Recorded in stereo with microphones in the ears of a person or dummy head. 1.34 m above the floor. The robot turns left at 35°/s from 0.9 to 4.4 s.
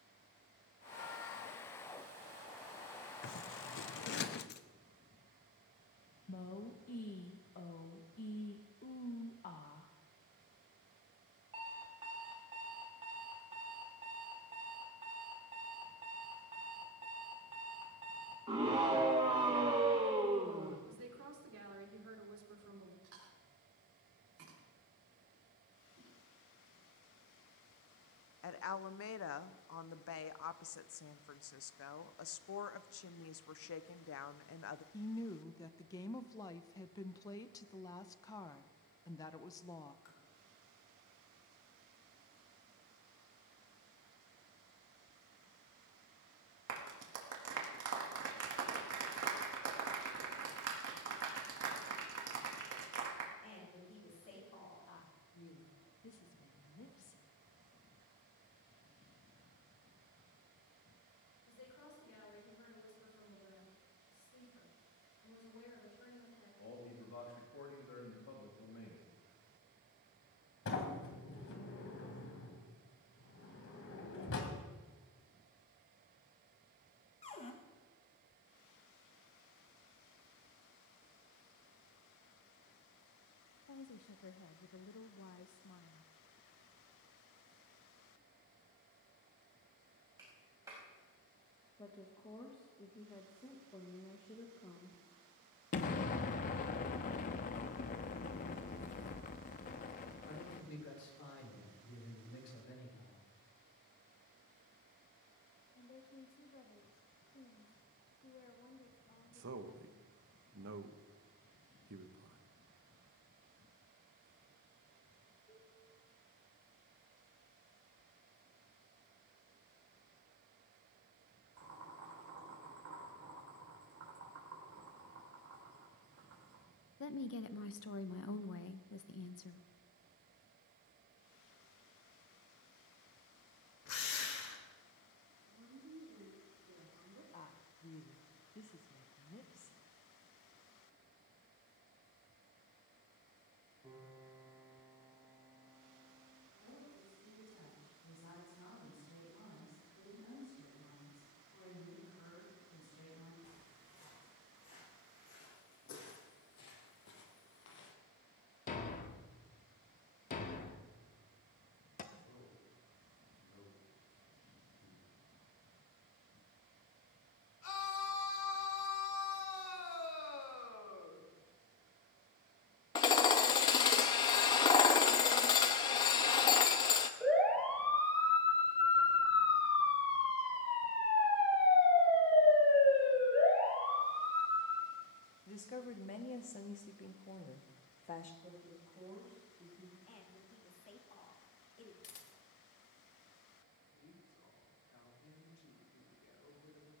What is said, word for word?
Mo e o e u ah. As they crossed the gallery, he heard a whisper from the wall. At Alameda, on the bay opposite San Francisco, a score of chimneys were shaken down and other. He knew that the game of life had been played to the last card and that it was lost. And when he was safe, all I knew, this is magnificent. They crossed the gallery, he heard a whisper from the room, sleeper, and was aware of a turn of the head. All Beaver Box recordings are in the public domain. Elsie shook her head with a little wise smile. But of course, if you had sent for me, I should have come. I don't think we've got spine given the mix-up anyhow. And there's me two brothers, twins, who wear one big all. So, no, he replied. Let me get at my story my own way, was the answer. Ah, really, this is magnificent. Resides not in straight lines, but in unstraight lines, or in new curve in straight lines. Discovered many a sunny sleeping corner, fashioned with the course, and when he was safe off, it is.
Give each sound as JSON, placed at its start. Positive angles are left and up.
{"t": 0.8, "sound": "a squeak", "side_deg": 70, "distance_m": 1.8}
{"t": 3.2, "sound": "scissors", "side_deg": 60, "distance_m": 0.9}
{"t": 6.3, "sound": "a woman speaking", "side_deg": 40, "distance_m": 1.0}
{"t": 11.5, "sound": "an alarm clock", "side_deg": -30, "distance_m": 1.9}
{"t": 18.5, "sound": "a scream", "side_deg": -20, "distance_m": 1.1}
{"t": 20.9, "sound": "a woman speaking", "side_deg": -75, "distance_m": 3.0}
{"t": 23.0, "sound": "chewing", "side_deg": -75, "distance_m": 4.0}
{"t": 28.4, "sound": "a woman speaking", "side_deg": 70, "distance_m": 0.7}
{"t": 34.9, "sound": "a woman speaking", "side_deg": 20, "distance_m": 0.7}
{"t": 40.0, "sound": "tapping", "side_deg": 85, "distance_m": 4.0}
{"t": 46.7, "sound": "a clap", "side_deg": -65, "distance_m": 2.0}
{"t": 53.4, "sound": "a woman speaking", "side_deg": 35, "distance_m": 6.5}
{"t": 54.9, "sound": "a woman speaking", "side_deg": 65, "distance_m": 1.8}
{"t": 61.5, "sound": "a woman speaking", "side_deg": 75, "distance_m": 5.5}
{"t": 66.6, "sound": "a man speaking", "side_deg": 75, "distance_m": 3.0}
{"t": 70.7, "sound": "a sliding door", "side_deg": 65, "distance_m": 2.5}
{"t": 77.2, "sound": "a cupboard door", "side_deg": 30, "distance_m": 1.6}
{"t": 83.7, "sound": "a woman speaking", "side_deg": 70, "distance_m": 0.7}
{"t": 90.2, "sound": "a clap", "side_deg": -15, "distance_m": 5.5}
{"t": 91.8, "sound": "a woman speaking", "side_deg": 20, "distance_m": 1.6}
{"t": 95.7, "sound": "an explosion", "side_deg": 40, "distance_m": 0.9}
{"t": 100.2, "sound": "a man speaking", "side_deg": 60, "distance_m": 5.5}
{"t": 105.8, "sound": "a woman speaking", "side_deg": 35, "distance_m": 2.0}
{"t": 109.3, "sound": "a man speaking", "side_deg": -60, "distance_m": 1.2}
{"t": 115.5, "sound": "a cowbell", "side_deg": 25, "distance_m": 3.5}
{"t": 121.6, "sound": "boiling", "side_deg": -85, "distance_m": 4.0}
{"t": 127.0, "sound": "a woman speaking", "side_deg": 70, "distance_m": 0.9}
{"t": 133.8, "sound": "a drill", "side_deg": 75, "distance_m": 2.0}
{"t": 135.5, "sound": "a woman speaking", "side_deg": -70, "distance_m": 3.0}
{"t": 137.3, "sound": "a woman speaking", "side_deg": 30, "distance_m": 1.0}
{"t": 143.8, "sound": "a piano", "side_deg": -15, "distance_m": 3.5}
{"t": 146.6, "sound": "a woman speaking", "side_deg": 75, "distance_m": 9.5}
{"t": 153.4, "sound": "footsteps", "side_deg": 30, "distance_m": 7.5}
{"t": 158.7, "sound": "a thud", "side_deg": 35, "distance_m": 1.0}
{"t": 162.1, "sound": "a man speaking", "side_deg": 75, "distance_m": 4.0}
{"t": 167.6, "sound": "a scream", "side_deg": 65, "distance_m": 3.0}
{"t": 172.9, "sound": "hammering", "side_deg": 20, "distance_m": 0.7}
{"t": 177.2, "sound": "a siren", "side_deg": 0, "distance_m": 2.5}
{"t": 185.5, "sound": "a woman speaking", "side_deg": 35, "distance_m": 1.4}
{"t": 188.4, "sound": "a woman speaking", "side_deg": -25, "distance_m": 6.5}
{"t": 190.1, "sound": "a woman speaking", "side_deg": 35, "distance_m": 2.0}
{"t": 192.0, "sound": "a camera shutter", "side_deg": 40, "distance_m": 1.7}
{"t": 193.9, "sound": "a woman speaking", "side_deg": 80, "distance_m": 4.0}